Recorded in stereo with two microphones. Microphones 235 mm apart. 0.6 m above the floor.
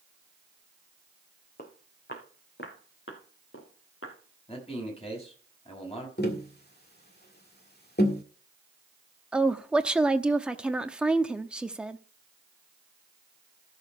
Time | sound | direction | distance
1.6 | footsteps | 40° left (ahead or behind) | 3.5 m
4.5 | a man speaking | 25° left (ahead or behind) | 5 m
6.2 | tapping | 45° left (ahead or behind) | 1.7 m
9.3 | a woman speaking | 5° right (ahead or behind) | 0.8 m